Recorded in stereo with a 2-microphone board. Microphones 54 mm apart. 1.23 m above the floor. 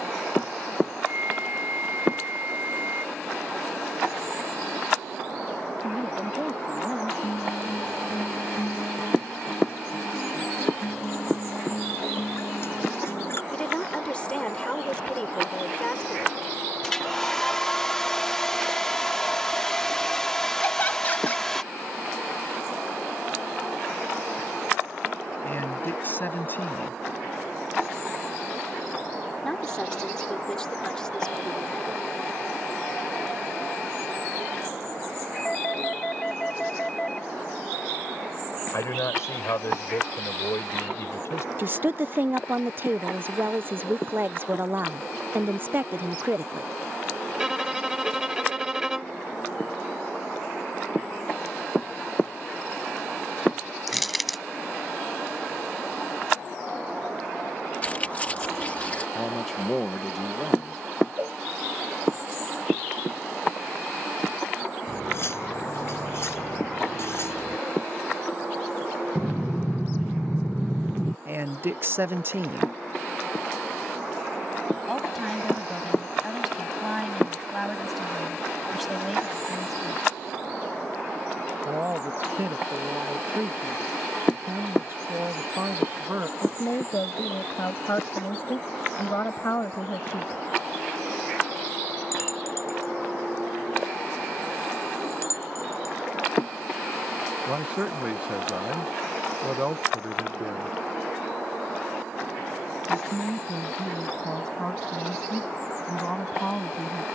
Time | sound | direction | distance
1.0 | a flute | 45° right (ahead or behind) | ?
5.8 | a woman speaking | 5° right (ahead or behind) | ?
7.2 | a guitar | 50° left (ahead or behind) | ?
13.5 | a woman speaking | 20° left (ahead or behind) | ?
16.8 | a hair dryer | 10° left (ahead or behind) | ?
20.6 | laughter | 30° left (ahead or behind) | ?
25.4 | a man speaking | 40° left (ahead or behind) | ?
29.4 | a woman speaking | 15° left (ahead or behind) | ?
35.4 | a doorbell | 10° left (ahead or behind) | ?
38.7 | a man speaking | 60° left (ahead or behind) | ?
41.6 | a woman speaking | 40° right (ahead or behind) | ?
47.3 | a violin | 15° right (ahead or behind) | ?
53.9 | crushing | centre (ahead or behind) | ?
57.8 | keys jangling | 25° left (ahead or behind) | ?
59.1 | a man speaking | 5° left (ahead or behind) | ?
61.2 | a cowbell | 35° right (ahead or behind) | ?
64.9 | cutlery clinking | 50° left (ahead or behind) | ?
69.2 | breathing | 10° right (ahead or behind) | ?
71.2 | a man speaking | 40° right (ahead or behind) | ?
74.9 | a woman speaking | centre (ahead or behind) | ?
81.7 | a man speaking | 40° right (ahead or behind) | ?
86.4 | a woman speaking | 45° left (ahead or behind) | ?
92.1 | a bell | 55° left (ahead or behind) | ?
97.5 | a man speaking | 25° right (ahead or behind) | ?
102.9 | a woman speaking | 15° left (ahead or behind) | ?